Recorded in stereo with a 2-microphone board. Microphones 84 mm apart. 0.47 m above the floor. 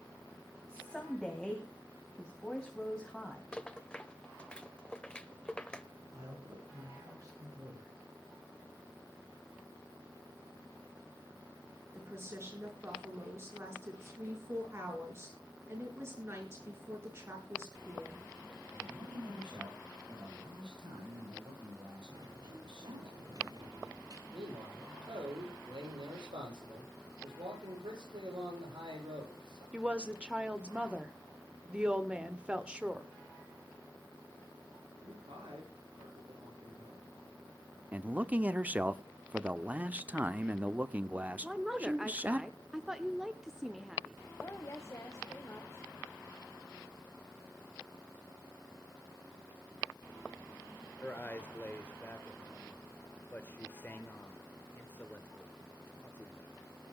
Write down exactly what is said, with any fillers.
Someday, his voice rose high. I'll put my house in order. The procession of buffaloes lasted three full hours, and it was night before the track was clear. Meanwhile, Toad, lamely irresponsible, was walking briskly along the high roads. He was the child's mother, the old man felt sure. And looking at herself for the last time in the looking glass. Why, Mother, I cried. I thought you liked to see me happy. Oh, yes, yes, pretty much. Her eyes blazed back at him, but she sang on insolently.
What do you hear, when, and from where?
0.7 s a woman speaking: 5° left (ahead or behind), 3 m
3.5 s a rattle: 10° left (ahead or behind), 0.9 m
6.1 s a man speaking: 45° right (ahead or behind), 8 m
11.9 s a woman speaking: 35° right (ahead or behind), 7 m
18.7 s a man speaking: 65° right (ahead or behind), 9.5 m
22.1 s a sliding door: 55° right (ahead or behind), 4 m
24.3 s a man speaking: 75° right (ahead or behind), 9.5 m
29.7 s a woman speaking: 10° right (ahead or behind), 1.3 m
35.0 s a man speaking: 75° right (ahead or behind), 7.5 m
37.9 s a man speaking: 20° right (ahead or behind), 0.7 m
41.4 s a woman speaking: 5° right (ahead or behind), 1.0 m
44.4 s a woman speaking: 40° left (ahead or behind), 2 m
51.0 s a man speaking: 25° left (ahead or behind), 1.2 m